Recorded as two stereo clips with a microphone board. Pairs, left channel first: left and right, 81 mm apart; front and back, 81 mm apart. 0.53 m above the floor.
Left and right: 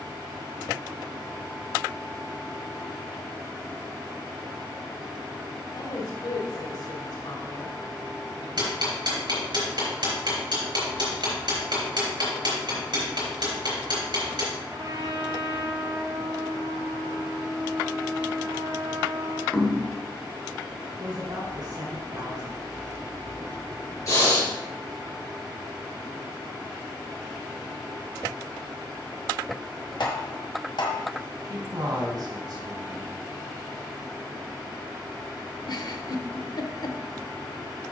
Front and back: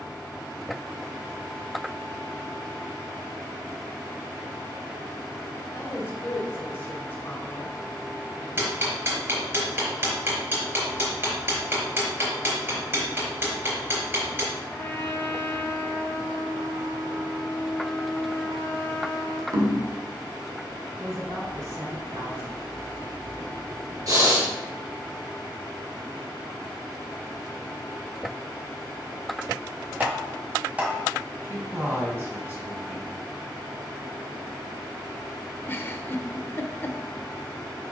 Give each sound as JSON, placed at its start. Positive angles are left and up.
{"t": 5.7, "sound": "a woman speaking", "azimuth_deg": 65, "distance_m": 2.0}
{"t": 8.6, "sound": "ticking", "azimuth_deg": -115, "distance_m": 4.0}
{"t": 14.7, "sound": "a trumpet", "azimuth_deg": -65, "distance_m": 1.5}
{"t": 19.5, "sound": "knocking", "azimuth_deg": 155, "distance_m": 1.8}
{"t": 21.0, "sound": "a man speaking", "azimuth_deg": -125, "distance_m": 4.0}
{"t": 24.1, "sound": "breathing", "azimuth_deg": 140, "distance_m": 3.5}
{"t": 30.0, "sound": "tapping", "azimuth_deg": 110, "distance_m": 1.8}
{"t": 31.4, "sound": "a man speaking", "azimuth_deg": -120, "distance_m": 4.0}
{"t": 35.7, "sound": "a giggle", "azimuth_deg": 60, "distance_m": 0.8}